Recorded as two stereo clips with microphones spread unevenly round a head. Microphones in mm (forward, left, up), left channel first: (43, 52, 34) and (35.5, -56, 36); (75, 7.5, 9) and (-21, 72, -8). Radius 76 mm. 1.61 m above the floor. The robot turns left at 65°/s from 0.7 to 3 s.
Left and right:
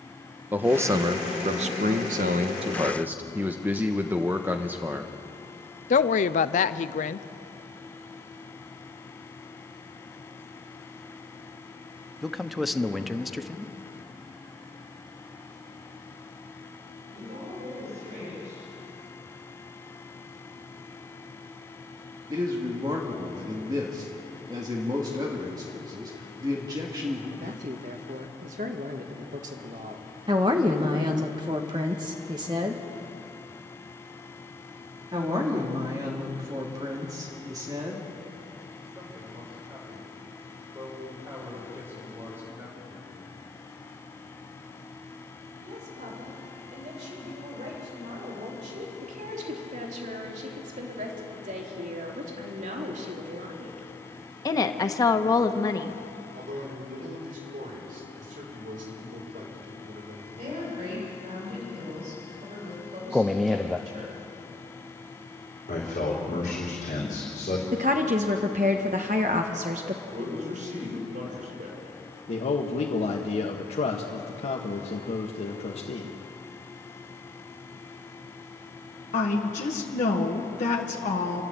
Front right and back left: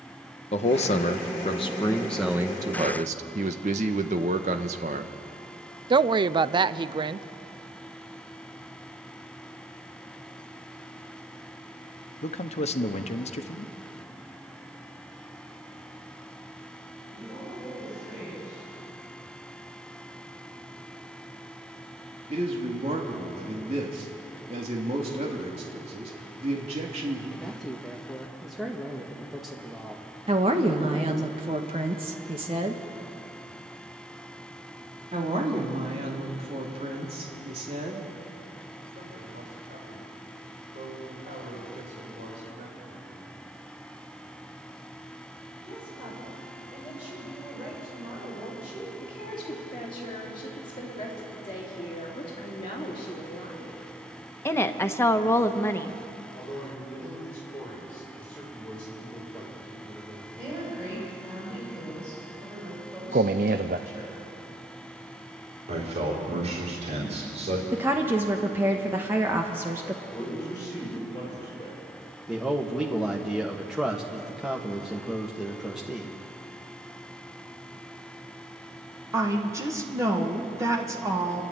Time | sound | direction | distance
0.5 | a man speaking | 20° right | 1.1 m
5.9 | a woman speaking | 95° left | 0.7 m
12.2 | a man speaking | 5° right | 1.1 m
17.1 | a woman speaking | 100° right | 8 m
22.3 | a man speaking | 160° right | 2.5 m
27.4 | a man speaking | 120° right | 1.9 m
30.3 | a woman speaking | 155° right | 1.6 m
35.1 | a woman speaking | 160° right | 3 m
39.0 | a man speaking | 170° right | 7 m
45.6 | a woman speaking | 130° right | 7 m
49.0 | a woman speaking | 95° right | 3.5 m
54.5 | a woman speaking | 30° left | 1.3 m
56.3 | a man speaking | 115° right | 6 m
60.4 | a woman speaking | 140° right | 8.5 m
63.1 | a man speaking | 175° left | 0.6 m
65.7 | a man speaking | 120° left | 3.5 m
67.7 | a woman speaking | 135° right | 1.1 m
70.1 | a man speaking | 105° right | 8.5 m
72.3 | a man speaking | 60° left | 1.7 m
79.1 | a woman speaking | 80° left | 1.8 m